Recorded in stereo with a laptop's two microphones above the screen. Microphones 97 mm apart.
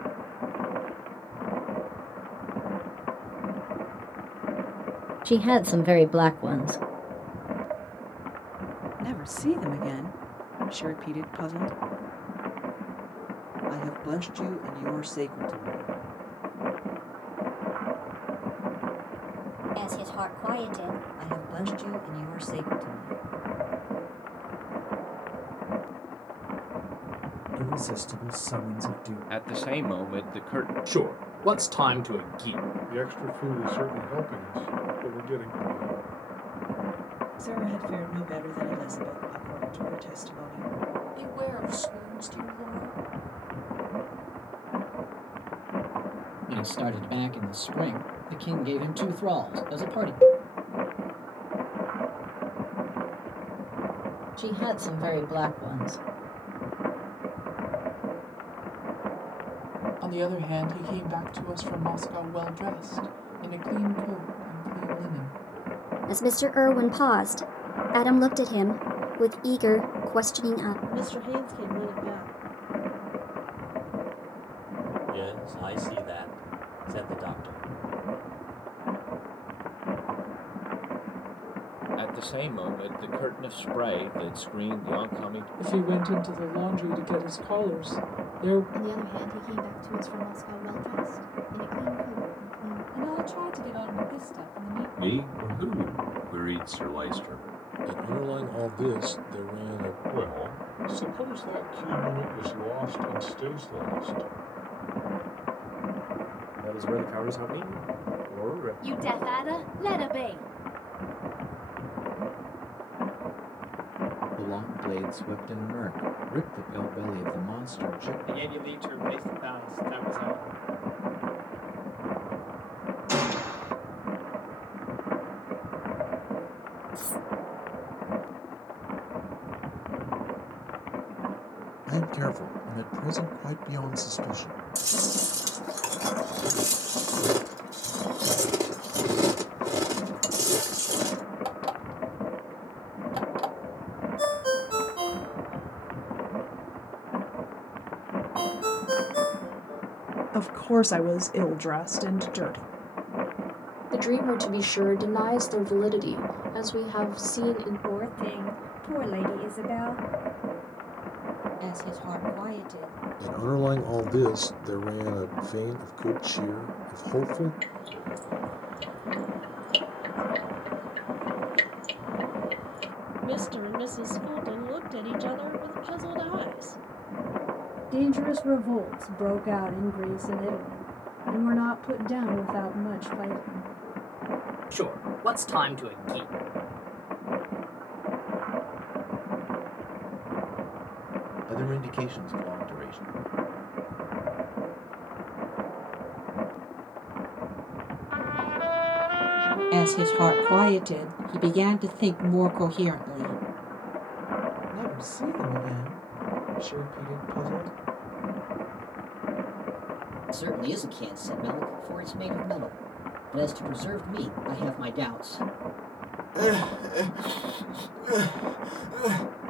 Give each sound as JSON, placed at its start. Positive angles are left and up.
{"t": 5.2, "sound": "a woman speaking", "side_deg": -15, "distance_m": 0.6}
{"t": 9.0, "sound": "a woman speaking", "side_deg": 0, "distance_m": 0.8}
{"t": 13.7, "sound": "a woman speaking", "side_deg": -5, "distance_m": 0.8}
{"t": 19.8, "sound": "a woman speaking", "side_deg": -65, "distance_m": 2.5}
{"t": 21.2, "sound": "a woman speaking", "side_deg": 10, "distance_m": 1.1}
{"t": 27.6, "sound": "a man speaking", "side_deg": -25, "distance_m": 1.0}
{"t": 29.3, "sound": "a man speaking", "side_deg": 10, "distance_m": 0.5}
{"t": 30.9, "sound": "a man speaking", "side_deg": -45, "distance_m": 0.8}
{"t": 32.9, "sound": "a man speaking", "side_deg": -20, "distance_m": 1.6}
{"t": 37.4, "sound": "a woman speaking", "side_deg": -10, "distance_m": 2.0}
{"t": 41.2, "sound": "a woman speaking", "side_deg": -70, "distance_m": 2.5}
{"t": 46.5, "sound": "a man speaking", "side_deg": -75, "distance_m": 1.3}
{"t": 50.2, "sound": "a cowbell", "side_deg": 25, "distance_m": 0.8}
{"t": 54.4, "sound": "a woman speaking", "side_deg": -50, "distance_m": 2.0}
{"t": 60.0, "sound": "a woman speaking", "side_deg": -70, "distance_m": 2.0}
{"t": 66.1, "sound": "a woman speaking", "side_deg": 40, "distance_m": 0.6}
{"t": 70.8, "sound": "a woman speaking", "side_deg": -65, "distance_m": 2.0}
{"t": 75.1, "sound": "a man speaking", "side_deg": -65, "distance_m": 2.5}
{"t": 82.0, "sound": "a man speaking", "side_deg": 60, "distance_m": 0.7}
{"t": 85.6, "sound": "a woman speaking", "side_deg": -60, "distance_m": 2.0}
{"t": 88.7, "sound": "a woman speaking", "side_deg": -30, "distance_m": 0.8}
{"t": 92.9, "sound": "a woman speaking", "side_deg": -65, "distance_m": 1.8}
{"t": 95.0, "sound": "a man speaking", "side_deg": -50, "distance_m": 2.0}
{"t": 97.9, "sound": "a man speaking", "side_deg": -65, "distance_m": 0.6}
{"t": 100.1, "sound": "a man speaking", "side_deg": -70, "distance_m": 2.5}
{"t": 106.6, "sound": "a man speaking", "side_deg": -40, "distance_m": 0.8}
{"t": 108.8, "sound": "a woman speaking", "side_deg": 15, "distance_m": 0.7}
{"t": 114.4, "sound": "a man speaking", "side_deg": 25, "distance_m": 0.8}
{"t": 118.2, "sound": "a man speaking", "side_deg": -65, "distance_m": 1.5}
{"t": 123.1, "sound": "a gunshot", "side_deg": -25, "distance_m": 0.8}
{"t": 127.0, "sound": "cutlery clinking", "side_deg": -65, "distance_m": 2.0}
{"t": 131.9, "sound": "a woman speaking", "side_deg": 40, "distance_m": 0.7}
{"t": 134.8, "sound": "chewing", "side_deg": -35, "distance_m": 1.8}
{"t": 141.4, "sound": "an alarm clock", "side_deg": -85, "distance_m": 1.4}
{"t": 144.2, "sound": "a ringtone", "side_deg": -70, "distance_m": 1.0}
{"t": 150.3, "sound": "a woman speaking", "side_deg": 25, "distance_m": 0.5}
{"t": 153.9, "sound": "a woman speaking", "side_deg": 40, "distance_m": 0.9}
{"t": 157.8, "sound": "a woman speaking", "side_deg": 15, "distance_m": 0.7}
{"t": 161.6, "sound": "a woman speaking", "side_deg": -50, "distance_m": 1.4}
{"t": 163.2, "sound": "a man speaking", "side_deg": 40, "distance_m": 0.5}
{"t": 167.6, "sound": "dripping", "side_deg": -85, "distance_m": 1.2}
{"t": 173.2, "sound": "a woman speaking", "side_deg": -85, "distance_m": 0.9}
{"t": 177.9, "sound": "a woman speaking", "side_deg": -20, "distance_m": 0.8}
{"t": 184.7, "sound": "a man speaking", "side_deg": -25, "distance_m": 1.7}
{"t": 191.5, "sound": "a man speaking", "side_deg": -10, "distance_m": 1.4}
{"t": 198.1, "sound": "a trumpet", "side_deg": -65, "distance_m": 2.0}
{"t": 199.7, "sound": "a woman speaking", "side_deg": -70, "distance_m": 1.3}
{"t": 204.7, "sound": "a woman speaking", "side_deg": -65, "distance_m": 2.5}
{"t": 210.3, "sound": "a man speaking", "side_deg": -65, "distance_m": 1.8}
{"t": 216.3, "sound": "crying", "side_deg": -65, "distance_m": 2.5}